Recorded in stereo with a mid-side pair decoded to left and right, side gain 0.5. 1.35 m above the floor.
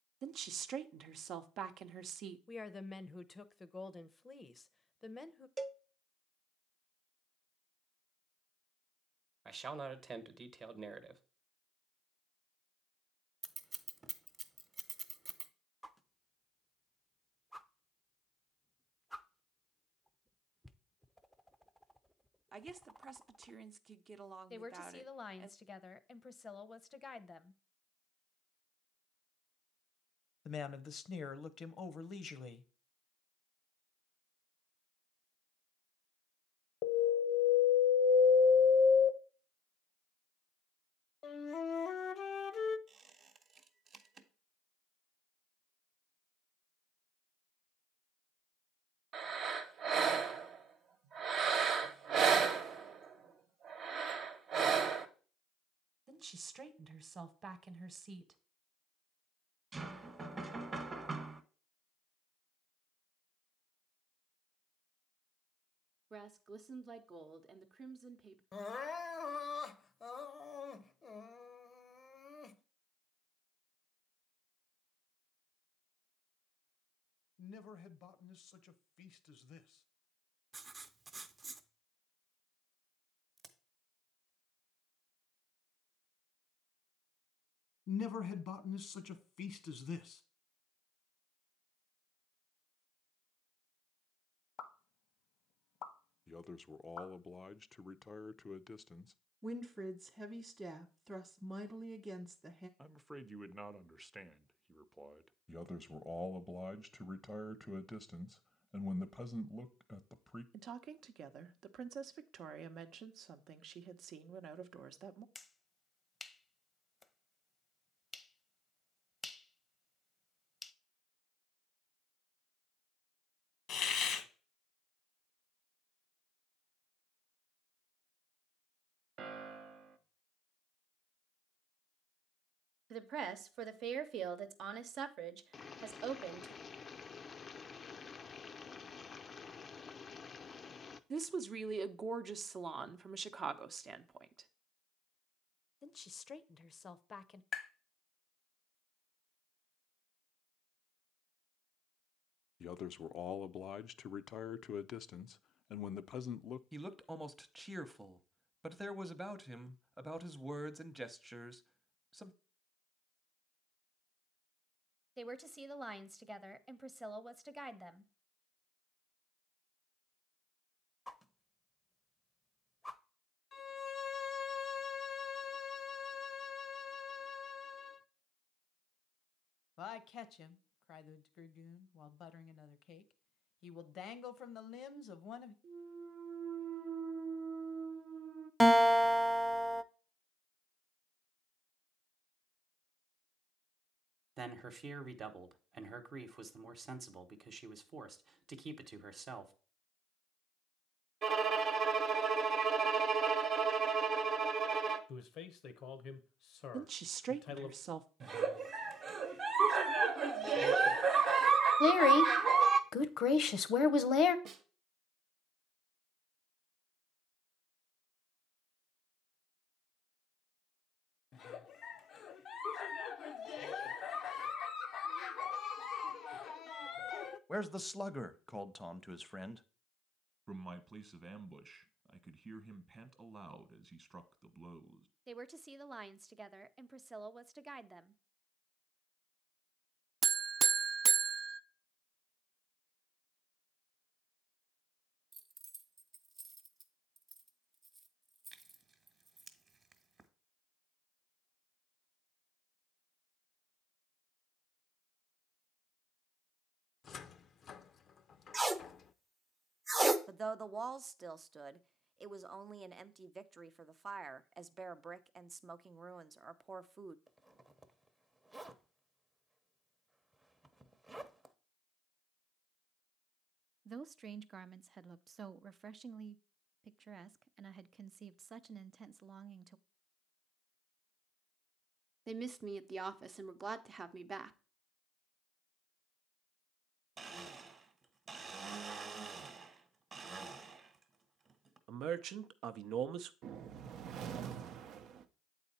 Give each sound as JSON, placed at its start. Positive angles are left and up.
{"t": 0.2, "sound": "a woman speaking", "azimuth_deg": -65, "distance_m": 0.8}
{"t": 2.5, "sound": "a woman speaking", "azimuth_deg": 20, "distance_m": 0.7}
{"t": 5.6, "sound": "a cowbell", "azimuth_deg": -35, "distance_m": 0.5}
{"t": 9.4, "sound": "a man speaking", "azimuth_deg": -40, "distance_m": 1.1}
{"t": 13.4, "sound": "scissors", "azimuth_deg": -30, "distance_m": 1.0}
{"t": 15.8, "sound": "a whoosh", "azimuth_deg": -5, "distance_m": 0.6}
{"t": 22.5, "sound": "a woman speaking", "azimuth_deg": -35, "distance_m": 0.7}
{"t": 24.5, "sound": "a woman speaking", "azimuth_deg": 30, "distance_m": 0.8}
{"t": 30.4, "sound": "a man speaking", "azimuth_deg": 50, "distance_m": 0.8}
{"t": 36.8, "sound": "an alarm", "azimuth_deg": 70, "distance_m": 1.0}
{"t": 41.2, "sound": "a flute", "azimuth_deg": 45, "distance_m": 0.5}
{"t": 42.9, "sound": "a squeak", "azimuth_deg": -50, "distance_m": 1.0}
{"t": 49.1, "sound": "breathing", "azimuth_deg": -60, "distance_m": 1.0}
{"t": 56.1, "sound": "a woman speaking", "azimuth_deg": -40, "distance_m": 1.2}
{"t": 59.7, "sound": "knocking", "azimuth_deg": -30, "distance_m": 1.2}
{"t": 66.1, "sound": "a woman speaking", "azimuth_deg": -35, "distance_m": 0.8}
{"t": 68.5, "sound": "crying", "azimuth_deg": 35, "distance_m": 0.7}
{"t": 77.4, "sound": "a man speaking", "azimuth_deg": 65, "distance_m": 0.9}
{"t": 80.5, "sound": "writing", "azimuth_deg": -30, "distance_m": 0.8}
{"t": 83.4, "sound": "a crack", "azimuth_deg": -40, "distance_m": 1.2}
{"t": 87.9, "sound": "a man speaking", "azimuth_deg": 70, "distance_m": 1.1}
{"t": 94.6, "sound": "a pop", "azimuth_deg": 70, "distance_m": 1.1}
{"t": 96.3, "sound": "a man speaking", "azimuth_deg": 25, "distance_m": 0.5}
{"t": 99.4, "sound": "a woman speaking", "azimuth_deg": -20, "distance_m": 1.0}
{"t": 102.8, "sound": "a man speaking", "azimuth_deg": -15, "distance_m": 0.7}
{"t": 105.5, "sound": "a man speaking", "azimuth_deg": 5, "distance_m": 0.7}
{"t": 110.5, "sound": "a woman speaking", "azimuth_deg": -65, "distance_m": 0.8}
{"t": 115.3, "sound": "a finger snap", "azimuth_deg": 15, "distance_m": 0.7}
{"t": 123.7, "sound": "a hiss", "azimuth_deg": 65, "distance_m": 1.0}
{"t": 129.2, "sound": "a piano", "azimuth_deg": -65, "distance_m": 0.8}
{"t": 132.9, "sound": "a woman speaking", "azimuth_deg": -65, "distance_m": 0.9}
{"t": 135.5, "sound": "boiling", "azimuth_deg": 35, "distance_m": 0.6}
{"t": 141.1, "sound": "a woman speaking", "azimuth_deg": -40, "distance_m": 0.7}
{"t": 145.8, "sound": "a woman speaking", "azimuth_deg": 35, "distance_m": 0.7}
{"t": 147.5, "sound": "tapping", "azimuth_deg": 45, "distance_m": 0.8}
{"t": 152.6, "sound": "a man speaking", "azimuth_deg": 55, "distance_m": 0.5}
{"t": 156.7, "sound": "a man speaking", "azimuth_deg": -15, "distance_m": 0.9}
{"t": 165.2, "sound": "a woman speaking", "azimuth_deg": -10, "distance_m": 0.9}
{"t": 171.1, "sound": "a whoosh", "azimuth_deg": 5, "distance_m": 0.7}
{"t": 173.5, "sound": "a violin", "azimuth_deg": 45, "distance_m": 0.6}
{"t": 179.8, "sound": "a woman speaking", "azimuth_deg": 60, "distance_m": 0.9}
{"t": 185.6, "sound": "a clunk", "azimuth_deg": -55, "distance_m": 0.6}
{"t": 188.6, "sound": "a guitar", "azimuth_deg": -10, "distance_m": 0.5}
{"t": 194.4, "sound": "a man speaking", "azimuth_deg": -50, "distance_m": 1.0}
{"t": 201.2, "sound": "a violin", "azimuth_deg": -50, "distance_m": 1.0}
{"t": 205.1, "sound": "a man speaking", "azimuth_deg": 65, "distance_m": 0.8}
{"t": 206.7, "sound": "a woman speaking", "azimuth_deg": -60, "distance_m": 0.6}
{"t": 208.2, "sound": "a giggle", "azimuth_deg": -50, "distance_m": 1.0}
{"t": 211.8, "sound": "a woman speaking", "azimuth_deg": 60, "distance_m": 0.9}
{"t": 214.4, "sound": "a snare drum", "azimuth_deg": -70, "distance_m": 1.0}
{"t": 221.3, "sound": "a giggle", "azimuth_deg": 50, "distance_m": 0.6}
{"t": 227.5, "sound": "a man speaking", "azimuth_deg": 5, "distance_m": 0.8}
{"t": 230.5, "sound": "a man speaking", "azimuth_deg": -30, "distance_m": 1.3}
{"t": 235.3, "sound": "a woman speaking", "azimuth_deg": -25, "distance_m": 0.6}
{"t": 240.2, "sound": "a buzzer", "azimuth_deg": -55, "distance_m": 0.6}
{"t": 245.3, "sound": "keys jangling", "azimuth_deg": -30, "distance_m": 0.8}
{"t": 248.5, "sound": "tearing paper", "azimuth_deg": -40, "distance_m": 1.2}
{"t": 257.0, "sound": "a cupboard door", "azimuth_deg": 45, "distance_m": 0.6}
{"t": 258.5, "sound": "tape being pulled", "azimuth_deg": -20, "distance_m": 0.7}
{"t": 260.3, "sound": "a woman speaking", "azimuth_deg": -35, "distance_m": 0.6}
{"t": 267.3, "sound": "a zipper", "azimuth_deg": -15, "distance_m": 0.8}
{"t": 273.9, "sound": "a woman speaking", "azimuth_deg": -45, "distance_m": 0.5}
{"t": 282.3, "sound": "a woman speaking", "azimuth_deg": -35, "distance_m": 0.7}
{"t": 287.2, "sound": "a blender", "azimuth_deg": -40, "distance_m": 1.2}
{"t": 291.9, "sound": "a man speaking", "azimuth_deg": -70, "distance_m": 0.6}
{"t": 293.4, "sound": "a whoosh", "azimuth_deg": -65, "distance_m": 0.6}